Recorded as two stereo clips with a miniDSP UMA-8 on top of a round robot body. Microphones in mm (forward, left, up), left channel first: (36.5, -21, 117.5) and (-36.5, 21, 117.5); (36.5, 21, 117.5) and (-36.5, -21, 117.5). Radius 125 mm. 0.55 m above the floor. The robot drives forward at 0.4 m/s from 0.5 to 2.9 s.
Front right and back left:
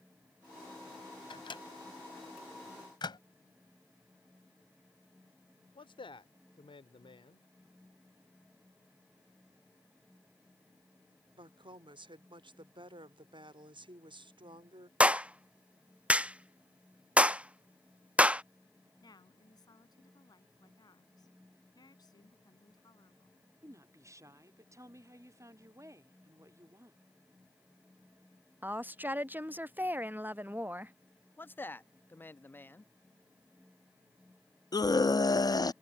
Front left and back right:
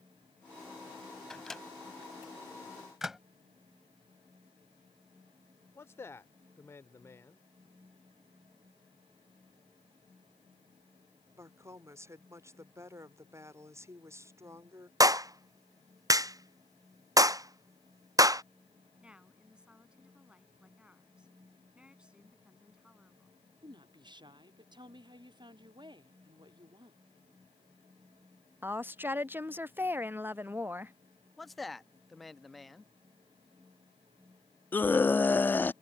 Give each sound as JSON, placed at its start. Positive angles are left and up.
{"t": 1.3, "sound": "a microwave", "azimuth_deg": -55}
{"t": 5.8, "sound": "a man speaking", "azimuth_deg": -30}
{"t": 11.4, "sound": "a woman speaking", "azimuth_deg": 155}
{"t": 15.0, "sound": "a clap", "azimuth_deg": -140}
{"t": 19.0, "sound": "a woman speaking", "azimuth_deg": -70}
{"t": 23.6, "sound": "a woman speaking", "azimuth_deg": -160}
{"t": 28.6, "sound": "a woman speaking", "azimuth_deg": -175}
{"t": 31.4, "sound": "a man speaking", "azimuth_deg": -60}
{"t": 34.7, "sound": "a scream", "azimuth_deg": -30}